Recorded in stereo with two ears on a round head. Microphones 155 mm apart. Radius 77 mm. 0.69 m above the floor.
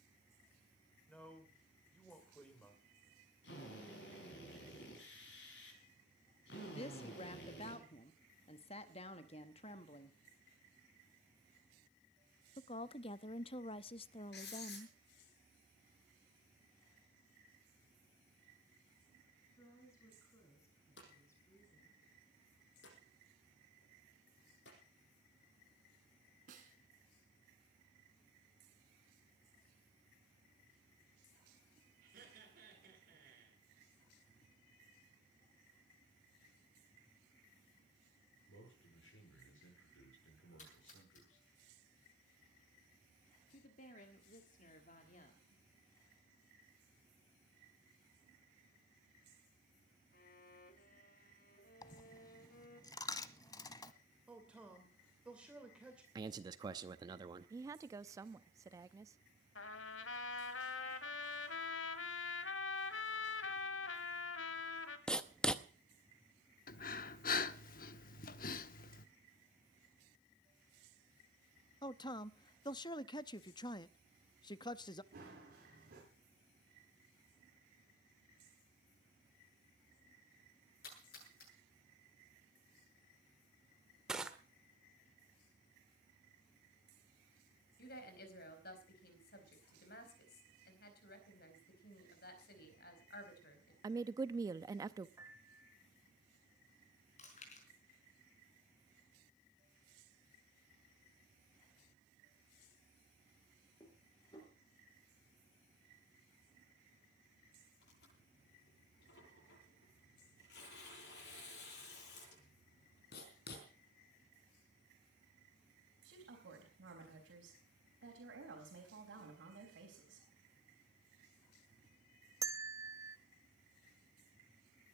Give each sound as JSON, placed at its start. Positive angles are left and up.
{"t": 1.1, "sound": "a man speaking", "side_deg": 5, "distance_m": 3.5}
{"t": 3.4, "sound": "a drill", "side_deg": 70, "distance_m": 7.0}
{"t": 6.8, "sound": "a woman speaking", "side_deg": 35, "distance_m": 1.2}
{"t": 12.6, "sound": "a woman speaking", "side_deg": 30, "distance_m": 0.6}
{"t": 14.3, "sound": "writing", "side_deg": 65, "distance_m": 7.0}
{"t": 19.6, "sound": "a woman speaking", "side_deg": 20, "distance_m": 8.0}
{"t": 21.0, "sound": "hammering", "side_deg": 75, "distance_m": 6.5}
{"t": 26.5, "sound": "a snare drum", "side_deg": -50, "distance_m": 2.5}
{"t": 32.0, "sound": "laughter", "side_deg": -55, "distance_m": 10.0}
{"t": 38.5, "sound": "a man speaking", "side_deg": 85, "distance_m": 8.5}
{"t": 40.6, "sound": "a splash", "side_deg": 45, "distance_m": 8.5}
{"t": 43.5, "sound": "a woman speaking", "side_deg": 45, "distance_m": 1.8}
{"t": 50.1, "sound": "a violin", "side_deg": 50, "distance_m": 1.4}
{"t": 51.8, "sound": "a dropped coin", "side_deg": 25, "distance_m": 0.8}
{"t": 54.3, "sound": "a man speaking", "side_deg": -5, "distance_m": 2.5}
{"t": 56.1, "sound": "a man speaking", "side_deg": -25, "distance_m": 0.7}
{"t": 57.5, "sound": "a woman speaking", "side_deg": -20, "distance_m": 0.5}
{"t": 59.5, "sound": "a trumpet", "side_deg": 80, "distance_m": 1.5}
{"t": 65.1, "sound": "writing", "side_deg": 5, "distance_m": 0.8}
{"t": 66.7, "sound": "breathing", "side_deg": 55, "distance_m": 0.9}
{"t": 71.8, "sound": "a man speaking", "side_deg": 25, "distance_m": 0.6}
{"t": 75.1, "sound": "running footsteps", "side_deg": -55, "distance_m": 9.5}
{"t": 80.8, "sound": "a splash", "side_deg": 60, "distance_m": 8.5}
{"t": 84.1, "sound": "crushing", "side_deg": -5, "distance_m": 1.3}
{"t": 87.8, "sound": "a woman speaking", "side_deg": 60, "distance_m": 4.5}
{"t": 93.8, "sound": "a woman speaking", "side_deg": -20, "distance_m": 0.6}
{"t": 95.2, "sound": "a piano", "side_deg": -15, "distance_m": 3.0}
{"t": 97.2, "sound": "chewing", "side_deg": 40, "distance_m": 4.5}
{"t": 103.8, "sound": "dishes clattering", "side_deg": 25, "distance_m": 6.0}
{"t": 107.8, "sound": "tearing paper", "side_deg": 70, "distance_m": 9.5}
{"t": 113.1, "sound": "writing", "side_deg": 65, "distance_m": 4.5}
{"t": 116.0, "sound": "a woman speaking", "side_deg": -75, "distance_m": 4.0}
{"t": 122.4, "sound": "a bell", "side_deg": -20, "distance_m": 0.6}